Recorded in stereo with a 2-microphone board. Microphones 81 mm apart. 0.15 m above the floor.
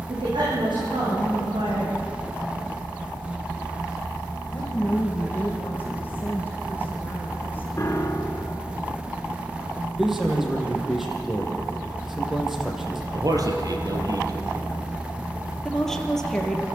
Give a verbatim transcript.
with the utmost love and required. What known individuals at the same time. Two servants were to increase your glory. Simple instructions. The horses need no need. The motion was carried with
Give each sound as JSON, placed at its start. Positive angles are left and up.
{"t": 0.1, "sound": "a woman speaking", "side_deg": -70, "distance_m": 7.0}
{"t": 4.5, "sound": "a woman speaking", "side_deg": 25, "distance_m": 6.5}
{"t": 7.8, "sound": "a piano", "side_deg": 35, "distance_m": 1.7}
{"t": 10.0, "sound": "a man speaking", "side_deg": -5, "distance_m": 4.5}
{"t": 13.1, "sound": "a man speaking", "side_deg": -50, "distance_m": 4.0}
{"t": 15.7, "sound": "a woman speaking", "side_deg": 5, "distance_m": 3.5}